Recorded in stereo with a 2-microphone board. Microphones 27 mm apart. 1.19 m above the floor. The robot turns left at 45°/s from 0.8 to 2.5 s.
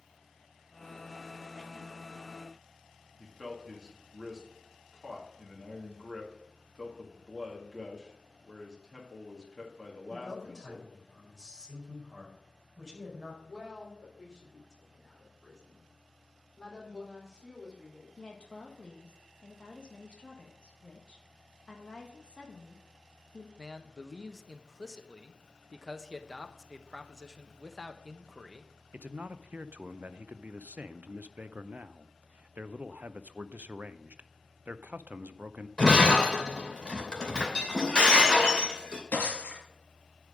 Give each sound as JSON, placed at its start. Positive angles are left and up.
{"t": 3.2, "sound": "a man speaking", "side_deg": 20, "distance_m": 2.0}
{"t": 10.1, "sound": "a man speaking", "side_deg": 15, "distance_m": 4.5}
{"t": 13.5, "sound": "a woman speaking", "side_deg": 15, "distance_m": 4.0}
{"t": 18.2, "sound": "a woman speaking", "side_deg": 40, "distance_m": 1.6}
{"t": 23.6, "sound": "a man speaking", "side_deg": -15, "distance_m": 0.9}
{"t": 28.9, "sound": "a man speaking", "side_deg": -80, "distance_m": 0.5}
{"t": 35.8, "sound": "breaking glass", "side_deg": 30, "distance_m": 2.5}
{"t": 39.1, "sound": "breaking glass", "side_deg": 70, "distance_m": 3.0}